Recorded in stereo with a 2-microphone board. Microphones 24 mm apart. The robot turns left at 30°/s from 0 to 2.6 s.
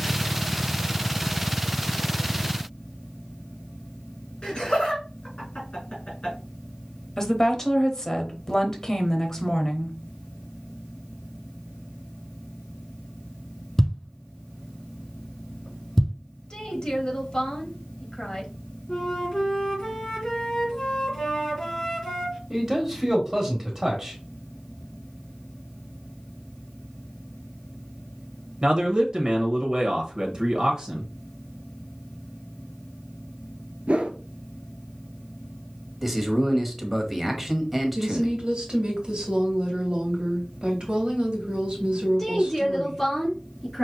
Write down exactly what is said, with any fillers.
As the bachelor had said, Blunt came the next morning. "Day, dear little fawn," he cried. He does feel pleasant to touch. Now there lived a man a little way off who had three oxen. This is ruinous to both the action and tune. It is needless to make this long letter longer by dwelling on the girl's miserable story. "Day, dear little fawn," he cried.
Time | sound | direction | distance
4.4 | laughter | 40° left (ahead or behind) | 3.5 m
7.2 | a woman speaking | 25° left (ahead or behind) | 1.0 m
13.8 | a thud | 15° left (ahead or behind) | 4 m
16.5 | a woman speaking | 35° left (ahead or behind) | 1.3 m
18.9 | a flute | 25° left (ahead or behind) | 3.5 m
22.5 | a man speaking | 15° right (ahead or behind) | 1.8 m
28.6 | a man speaking | 25° right (ahead or behind) | 1.1 m
33.9 | a whoosh | 65° right (ahead or behind) | 0.9 m
36.0 | a man speaking | centre (ahead or behind) | 1.2 m
38.0 | a woman speaking | 40° right (ahead or behind) | 1.9 m
42.2 | a woman speaking | 20° left (ahead or behind) | 3.5 m